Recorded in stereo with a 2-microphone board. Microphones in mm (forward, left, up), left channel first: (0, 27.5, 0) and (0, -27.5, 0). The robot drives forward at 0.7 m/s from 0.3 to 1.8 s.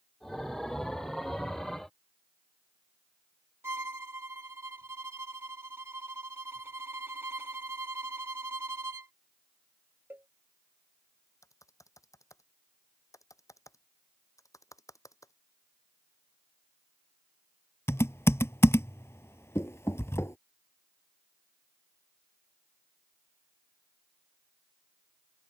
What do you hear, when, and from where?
3.6 s a violin: 45° right (ahead or behind)
10.1 s a cowbell: 40° right (ahead or behind)
11.4 s typing on a keyboard: 80° left
17.9 s typing on a keyboard: 55° left (ahead or behind)
19.6 s knocking: 55° left (ahead or behind)